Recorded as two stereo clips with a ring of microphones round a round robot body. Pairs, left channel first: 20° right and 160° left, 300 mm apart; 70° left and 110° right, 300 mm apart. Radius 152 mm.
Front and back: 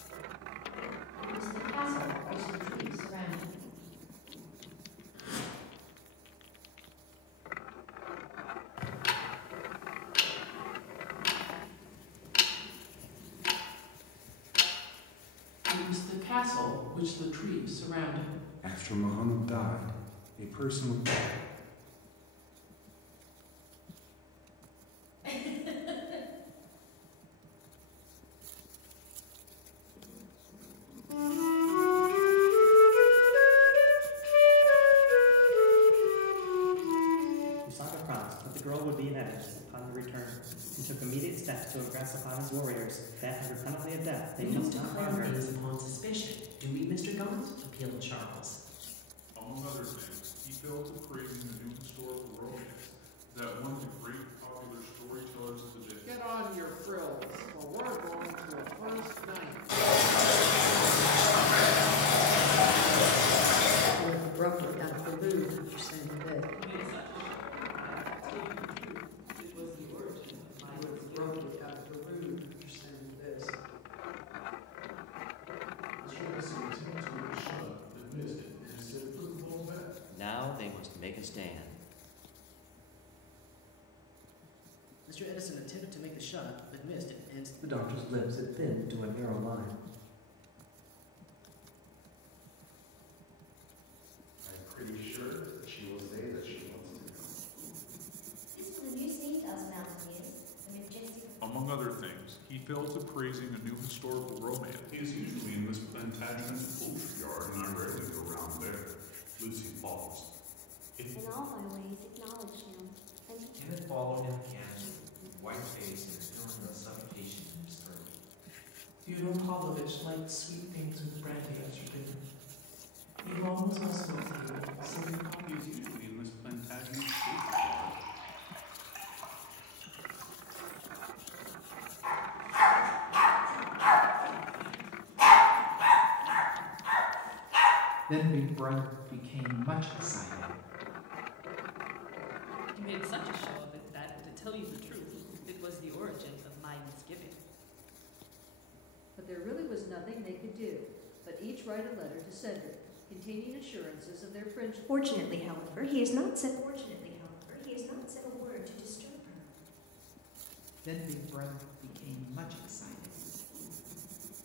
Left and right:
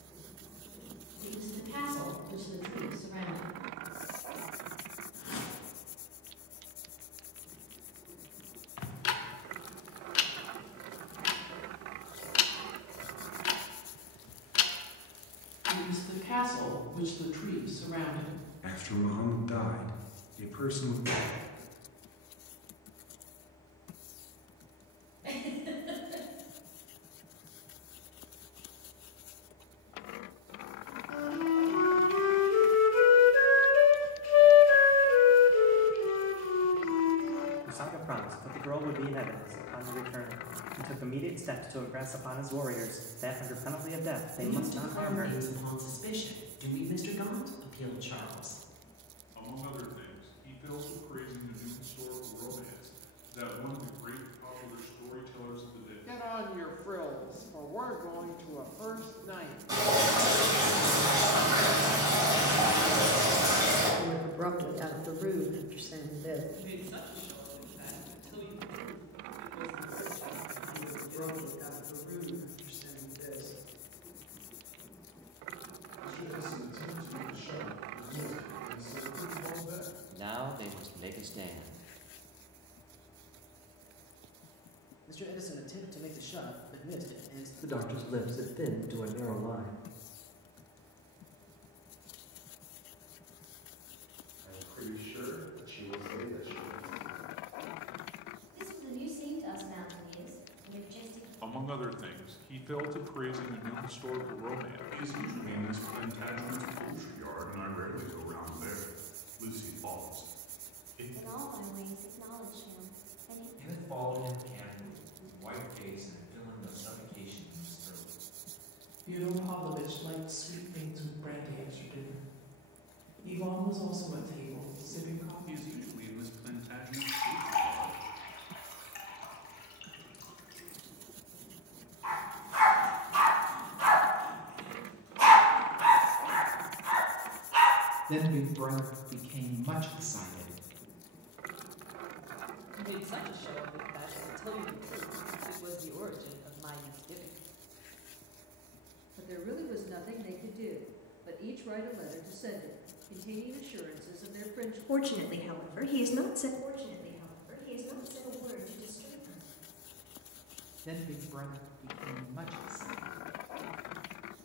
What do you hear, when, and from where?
1.2 s a woman speaking: 95° right, 3 m
5.1 s a whoosh: 25° left, 1.3 m
8.8 s ticking: 35° left, 0.5 m
15.7 s a woman speaking: 5° left, 2.5 m
18.6 s a man speaking: 50° left, 1.0 m
21.1 s a gunshot: 30° right, 3.5 m
25.2 s a giggle: 55° right, 3 m
31.1 s a flute: 20° left, 0.7 m
37.7 s a man speaking: 175° left, 0.6 m
44.4 s a woman speaking: 25° left, 1.8 m
49.4 s a man speaking: 25° left, 1.6 m
56.1 s a woman speaking: 145° left, 0.7 m
59.7 s dripping: 35° right, 3 m
64.0 s a woman speaking: 30° right, 0.9 m
66.5 s a woman speaking: 135° right, 2.5 m
70.7 s a woman speaking: 15° left, 2 m
76.0 s a man speaking: 5° right, 3 m
80.1 s a man speaking: 55° right, 0.6 m
85.1 s a man speaking: 5° right, 1.0 m
87.6 s a man speaking: 145° left, 0.8 m
94.4 s a man speaking: 35° right, 2.5 m
98.5 s a woman speaking: 90° right, 3 m
101.4 s a man speaking: 25° right, 0.7 m
104.9 s a man speaking: 85° right, 1.6 m
111.2 s a woman speaking: 105° right, 1.2 m
113.6 s a man speaking: 30° right, 3 m
119.1 s a woman speaking: 35° right, 2.5 m
125.5 s a man speaking: 100° right, 1.1 m
126.9 s a splash: 90° left, 1.1 m
132.0 s a dog barking: 65° right, 3.5 m
138.1 s a woman speaking: 125° right, 0.8 m
142.8 s a woman speaking: 40° right, 0.9 m
149.2 s a woman speaking: 115° right, 0.6 m
154.9 s a woman speaking: 70° left, 0.9 m
156.6 s a woman speaking: 30° right, 2 m
160.8 s a woman speaking: 30° right, 0.6 m